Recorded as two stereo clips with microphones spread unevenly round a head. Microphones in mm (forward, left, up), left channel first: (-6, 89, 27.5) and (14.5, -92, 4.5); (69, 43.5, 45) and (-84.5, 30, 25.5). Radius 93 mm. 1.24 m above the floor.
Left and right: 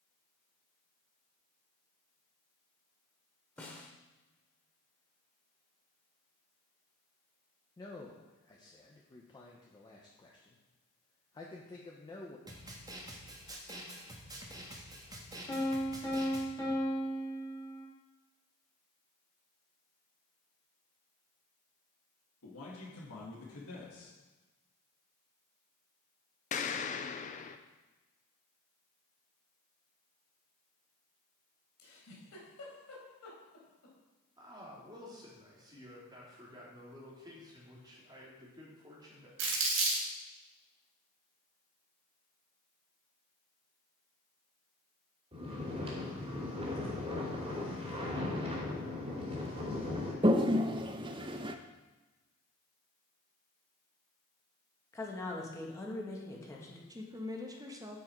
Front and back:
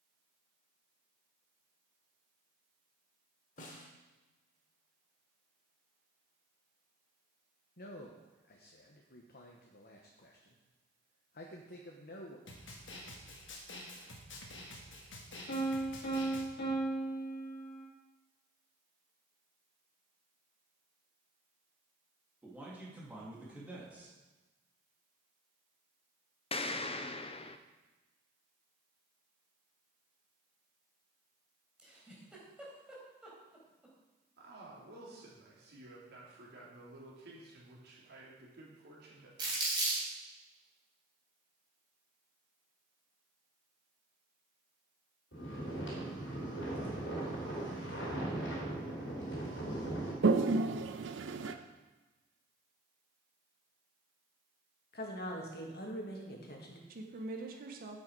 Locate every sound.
3.6 s a snare drum: 20° left, 1.3 m
7.8 s a man speaking: 25° left, 1.1 m
12.5 s a snare drum: 10° right, 1.5 m
15.5 s a piano: 25° left, 2.5 m
22.4 s a man speaking: 105° left, 2.5 m
26.5 s an explosion: 55° left, 0.7 m
31.8 s a giggle: 100° left, 3 m
34.4 s a man speaking: 155° right, 3 m
39.4 s crumpling: 105° right, 3 m
45.3 s snoring: 20° right, 2.5 m
50.2 s a toilet flushing: 150° right, 0.6 m
54.9 s a woman speaking: 20° left, 2 m
56.9 s a woman speaking: 150° right, 1.3 m